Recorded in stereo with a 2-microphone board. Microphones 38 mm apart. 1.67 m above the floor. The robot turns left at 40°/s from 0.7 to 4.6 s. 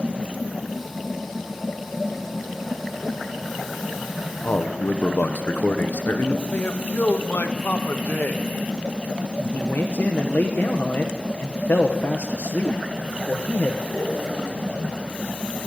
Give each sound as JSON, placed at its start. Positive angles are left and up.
{"t": 4.4, "sound": "a man speaking", "side_deg": 70, "distance_m": 1.0}
{"t": 6.5, "sound": "a man speaking", "side_deg": 65, "distance_m": 1.2}
{"t": 9.4, "sound": "a man speaking", "side_deg": 55, "distance_m": 1.0}
{"t": 13.9, "sound": "a zipper", "side_deg": 20, "distance_m": 5.0}